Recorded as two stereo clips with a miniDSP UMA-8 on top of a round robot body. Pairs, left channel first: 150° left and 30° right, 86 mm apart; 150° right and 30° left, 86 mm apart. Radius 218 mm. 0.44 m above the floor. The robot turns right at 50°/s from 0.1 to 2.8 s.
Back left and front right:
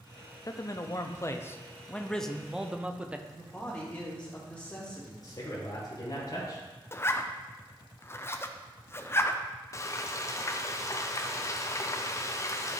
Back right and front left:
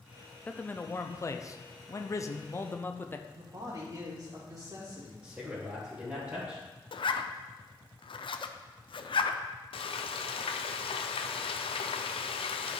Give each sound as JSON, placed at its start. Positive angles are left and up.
{"t": 0.5, "sound": "a man speaking", "azimuth_deg": 145, "distance_m": 0.9}
{"t": 3.3, "sound": "a man speaking", "azimuth_deg": 75, "distance_m": 3.0}
{"t": 5.2, "sound": "a man speaking", "azimuth_deg": 100, "distance_m": 1.9}
{"t": 6.9, "sound": "a zipper", "azimuth_deg": -150, "distance_m": 0.7}
{"t": 9.7, "sound": "frying", "azimuth_deg": -155, "distance_m": 0.5}